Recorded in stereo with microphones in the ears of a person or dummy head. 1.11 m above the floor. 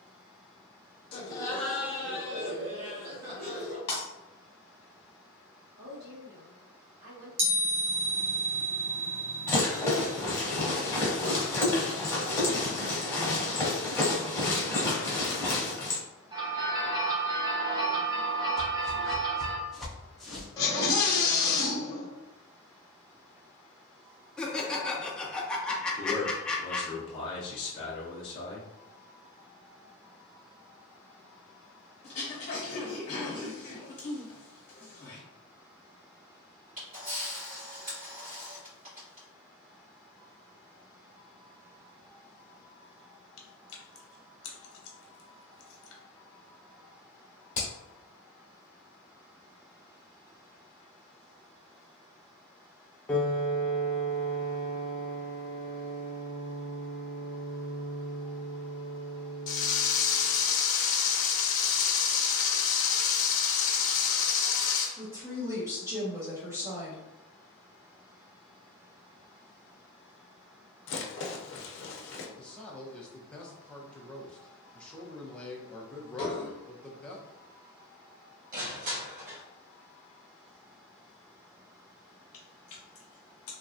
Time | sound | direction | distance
1.1 | laughter | 30° left (ahead or behind) | 1.0 m
3.9 | breaking glass | 30° left (ahead or behind) | 1.4 m
5.8 | a woman speaking | 60° right (ahead or behind) | 1.5 m
7.4 | a chime | 75° right (ahead or behind) | 1.7 m
9.5 | a rattle | 10° left (ahead or behind) | 1.1 m
16.3 | a bell | 20° right (ahead or behind) | 0.5 m
18.6 | a whoosh | 5° left (ahead or behind) | 0.9 m
20.6 | a scream | 25° left (ahead or behind) | 0.9 m
24.4 | laughter | 5° left (ahead or behind) | 0.5 m
26.0 | a man speaking | 30° left (ahead or behind) | 0.6 m
32.0 | throat clearing | 35° left (ahead or behind) | 1.2 m
36.8 | a camera shutter | 30° right (ahead or behind) | 1.3 m
43.4 | chewing | 70° left (ahead or behind) | 0.8 m
47.5 | hammering | 30° left (ahead or behind) | 0.9 m
53.1 | a piano | 5° left (ahead or behind) | 0.6 m
59.5 | a drill | 45° left (ahead or behind) | 0.8 m
65.0 | a woman speaking | 15° right (ahead or behind) | 1.3 m
70.9 | a rattle | 65° left (ahead or behind) | 0.7 m
72.4 | a man speaking | 5° left (ahead or behind) | 0.6 m
76.2 | dishes clattering | 30° left (ahead or behind) | 0.9 m
78.5 | crushing | 45° right (ahead or behind) | 0.9 m
82.3 | chewing | 35° left (ahead or behind) | 0.9 m